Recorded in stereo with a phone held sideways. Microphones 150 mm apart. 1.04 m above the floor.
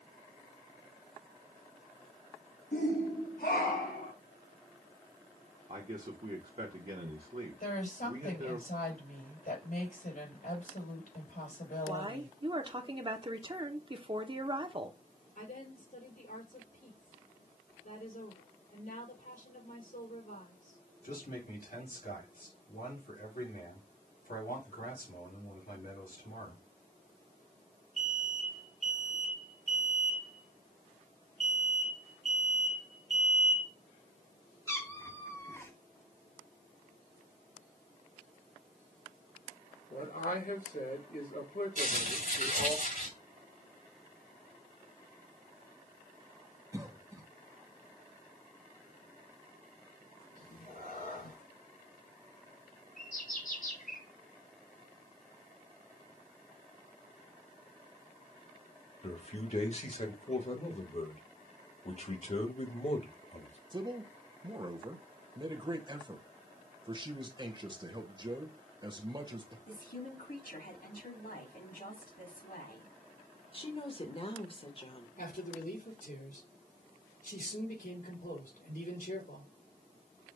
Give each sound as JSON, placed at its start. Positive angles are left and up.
{"t": 2.7, "sound": "a shout", "side_deg": 70, "distance_m": 1.9}
{"t": 5.7, "sound": "a man speaking", "side_deg": -55, "distance_m": 1.0}
{"t": 7.6, "sound": "a woman speaking", "side_deg": 80, "distance_m": 4.0}
{"t": 11.9, "sound": "a woman speaking", "side_deg": -35, "distance_m": 0.7}
{"t": 15.4, "sound": "a woman speaking", "side_deg": 70, "distance_m": 4.5}
{"t": 21.0, "sound": "a man speaking", "side_deg": 80, "distance_m": 3.0}
{"t": 28.0, "sound": "an alarm", "side_deg": -50, "distance_m": 0.9}
{"t": 34.7, "sound": "a cat meowing", "side_deg": 20, "distance_m": 1.4}
{"t": 39.9, "sound": "a man speaking", "side_deg": 70, "distance_m": 2.0}
{"t": 41.8, "sound": "crumpling", "side_deg": 70, "distance_m": 3.0}
{"t": 46.7, "sound": "a cough", "side_deg": -20, "distance_m": 0.9}
{"t": 50.4, "sound": "a cat meowing", "side_deg": 80, "distance_m": 4.0}
{"t": 53.0, "sound": "a bird", "side_deg": 70, "distance_m": 4.0}
{"t": 59.0, "sound": "a man speaking", "side_deg": 45, "distance_m": 1.3}
{"t": 63.7, "sound": "a man speaking", "side_deg": -30, "distance_m": 1.1}
{"t": 69.7, "sound": "a woman speaking", "side_deg": 80, "distance_m": 2.5}
{"t": 73.5, "sound": "a woman speaking", "side_deg": 35, "distance_m": 1.1}
{"t": 75.2, "sound": "a man speaking", "side_deg": 70, "distance_m": 3.5}